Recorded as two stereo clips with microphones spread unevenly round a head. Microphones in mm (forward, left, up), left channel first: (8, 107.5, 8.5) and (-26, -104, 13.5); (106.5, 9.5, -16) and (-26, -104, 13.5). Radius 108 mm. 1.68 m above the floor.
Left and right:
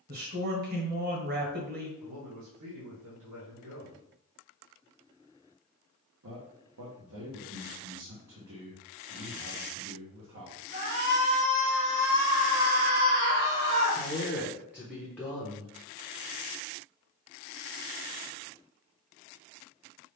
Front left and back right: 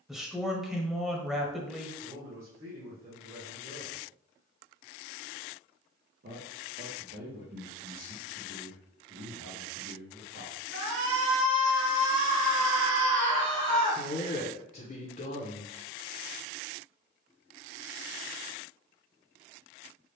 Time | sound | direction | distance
0.1 | a man speaking | 50° right | 1.2 m
2.0 | a man speaking | 90° right | 1.7 m
6.2 | a man speaking | 115° right | 1.2 m
10.7 | a shout | 140° right | 2.0 m
13.9 | a man speaking | straight ahead | 1.1 m